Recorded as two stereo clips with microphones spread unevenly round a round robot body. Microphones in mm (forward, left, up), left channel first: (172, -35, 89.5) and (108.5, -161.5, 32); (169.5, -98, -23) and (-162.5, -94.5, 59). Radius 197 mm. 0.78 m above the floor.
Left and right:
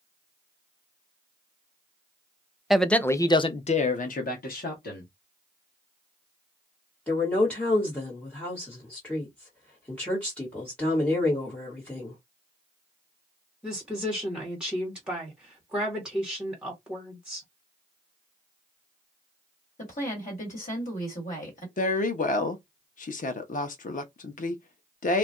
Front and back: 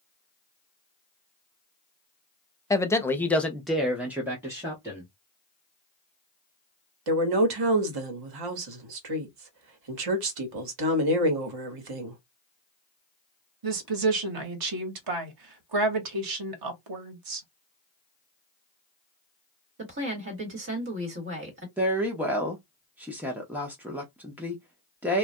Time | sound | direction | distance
2.7 | a man speaking | 60° right | 0.7 m
7.1 | a woman speaking | 160° left | 1.2 m
13.6 | a woman speaking | 175° right | 1.2 m
19.8 | a woman speaking | 115° left | 1.4 m
21.8 | a woman speaking | 75° left | 0.6 m